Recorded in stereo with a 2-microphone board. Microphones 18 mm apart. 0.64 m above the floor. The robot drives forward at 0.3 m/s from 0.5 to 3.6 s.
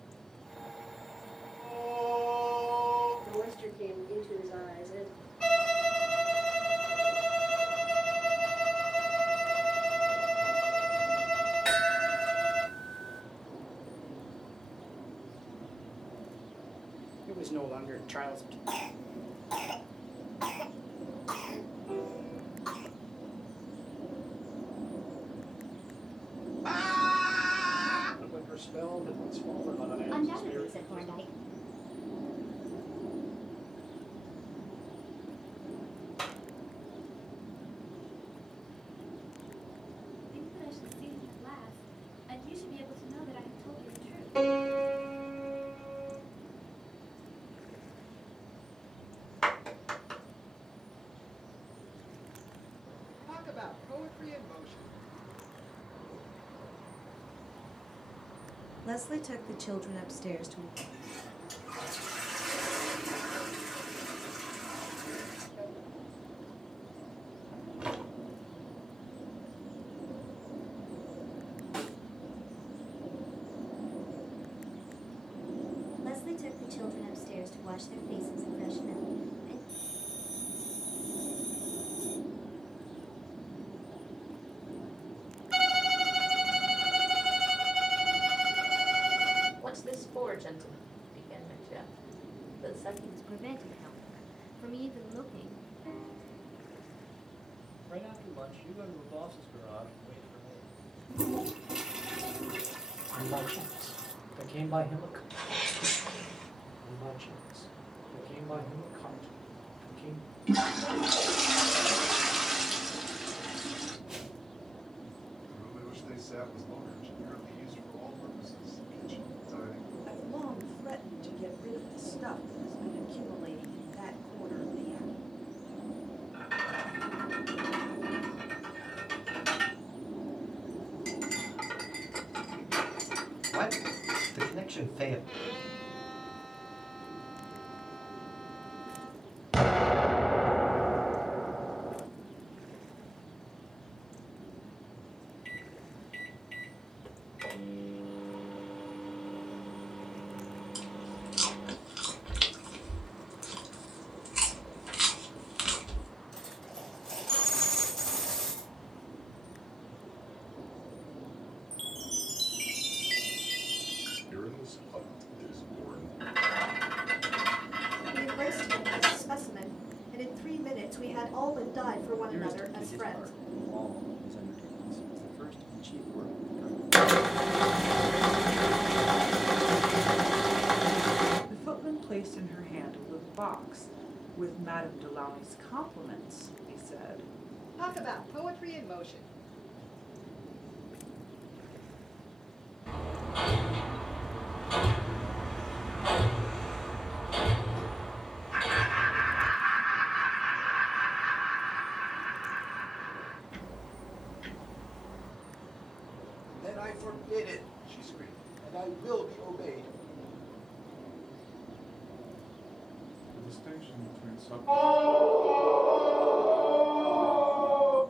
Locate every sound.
1.6 s singing: 30° left (ahead or behind), 2.5 m
3.2 s a woman speaking: 60° left (ahead or behind), 1.7 m
5.4 s a violin: 45° left (ahead or behind), 2 m
11.7 s a chime: 25° left (ahead or behind), 3 m
17.3 s a man speaking: 30° right (ahead or behind), 0.7 m
18.7 s a cough: 25° left (ahead or behind), 1.0 m
21.9 s a piano: 10° right (ahead or behind), 1.1 m
26.6 s a scream: 20° left (ahead or behind), 1.2 m
28.2 s a man speaking: centre (ahead or behind), 2.5 m
30.1 s a woman speaking: 20° left (ahead or behind), 0.6 m
36.2 s a clap: 20° left (ahead or behind), 3 m
40.3 s a woman speaking: 20° right (ahead or behind), 2.5 m
44.4 s a piano: centre (ahead or behind), 2 m
49.4 s a clap: 35° left (ahead or behind), 1.6 m
53.3 s a woman speaking: 5° right (ahead or behind), 1.0 m
58.9 s a woman speaking: 10° left (ahead or behind), 0.7 m
60.8 s a toilet flushing: centre (ahead or behind), 2.5 m
65.6 s a drawer: 80° right, 0.7 m
71.7 s a snare drum: 20° left (ahead or behind), 2 m
76.0 s a woman speaking: 40° left (ahead or behind), 1.2 m
79.7 s a bell: 25° left (ahead or behind), 1.3 m
85.5 s a violin: 30° right (ahead or behind), 1.0 m
89.6 s a woman speaking: centre (ahead or behind), 2.5 m
93.0 s a woman speaking: 5° right (ahead or behind), 0.5 m
95.8 s a piano: 15° left (ahead or behind), 0.8 m
97.9 s a man speaking: 30° right (ahead or behind), 0.8 m
101.1 s a toilet flushing: 40° right (ahead or behind), 1.1 m
103.1 s a man speaking: 5° left (ahead or behind), 1.5 m
105.3 s a sneeze: 40° left (ahead or behind), 1.4 m
106.8 s a man speaking: centre (ahead or behind), 1.9 m
110.5 s a toilet flushing: 10° right (ahead or behind), 1.2 m
114.1 s a whoosh: 35° right (ahead or behind), 1.4 m
115.5 s a man speaking: 10° right (ahead or behind), 3 m
120.1 s a woman speaking: 10° left (ahead or behind), 1.3 m
126.3 s a rattle: 20° left (ahead or behind), 1.2 m
131.1 s cutlery clinking: 45° left (ahead or behind), 1.2 m
133.5 s a man speaking: 55° right (ahead or behind), 1.0 m
135.3 s a violin: 25° left (ahead or behind), 0.7 m
139.5 s an explosion: 10° left (ahead or behind), 0.5 m
145.4 s a microwave: 35° left (ahead or behind), 0.6 m
150.8 s chewing: 20° right (ahead or behind), 1.0 m
156.3 s a dropped coin: 30° left (ahead or behind), 3 m
161.7 s a chime: 20° left (ahead or behind), 0.7 m
164.3 s a man speaking: 40° left (ahead or behind), 2.5 m
166.2 s a rattle: 10° left (ahead or behind), 2.5 m
168.1 s a woman speaking: 20° left (ahead or behind), 1.1 m
172.3 s a man speaking: 5° left (ahead or behind), 0.6 m
176.9 s a drill: 5° right (ahead or behind), 0.7 m
181.5 s a woman speaking: 25° right (ahead or behind), 0.8 m
187.8 s a woman speaking: 45° left (ahead or behind), 0.8 m
192.9 s hammering: 35° left (ahead or behind), 2.5 m
198.5 s laughter: 20° left (ahead or behind), 3 m
203.5 s ticking: 20° right (ahead or behind), 1.2 m
206.6 s a man speaking: 45° left (ahead or behind), 2 m
213.3 s a man speaking: 20° left (ahead or behind), 0.7 m
214.7 s a scream: 25° left (ahead or behind), 1.9 m